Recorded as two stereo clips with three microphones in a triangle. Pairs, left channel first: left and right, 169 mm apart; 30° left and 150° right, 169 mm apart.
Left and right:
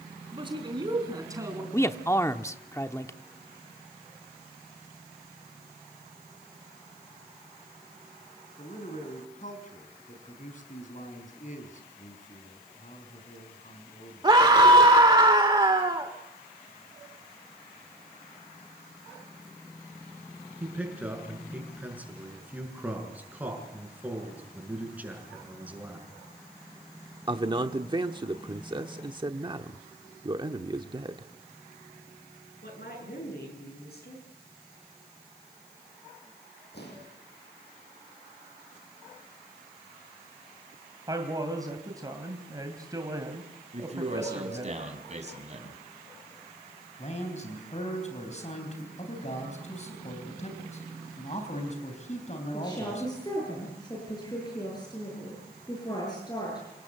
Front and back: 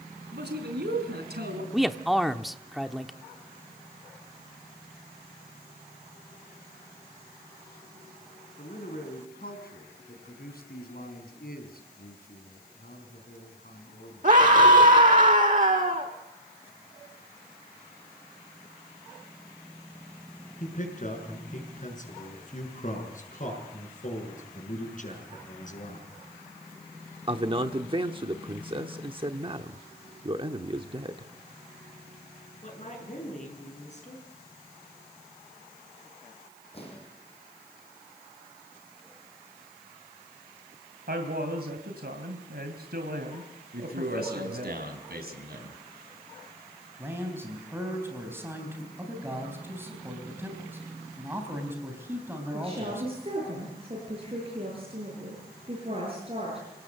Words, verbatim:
Wasn't even you going to tell her what... We have arms, cried Link. The literary culture that produced these lines is, we feel, out of a very fine order. Ah! He picked up and ink pencilly a few crumbs caught in the folds of the knitted jacket on his lap. Avenant advanced to the princess and said, Madam, your enemy is dead. What might then lead you, mister? I was at the time, and still am. We threw ourselves down facing him. Lambs and birds were assigned to other gods to support the temples, and offerings were heaped on their altars. The shot is still done, said Patricio Stewart, before I start.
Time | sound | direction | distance
0.3 | a man speaking | 150° right | 5 m
1.7 | a man speaking | 120° left | 0.8 m
8.6 | a man speaking | 50° left | 4 m
14.2 | a scream | 145° right | 1.4 m
20.6 | a man speaking | 10° right | 6 m
27.3 | a man speaking | 125° right | 1.0 m
32.6 | a woman speaking | 75° left | 7.5 m
36.7 | an explosion | 85° left | 6.5 m
41.1 | a man speaking | 160° right | 2.5 m
43.7 | a man speaking | 135° right | 4.5 m
47.0 | a man speaking | 135° left | 3.5 m
52.5 | a woman speaking | 155° left | 7.5 m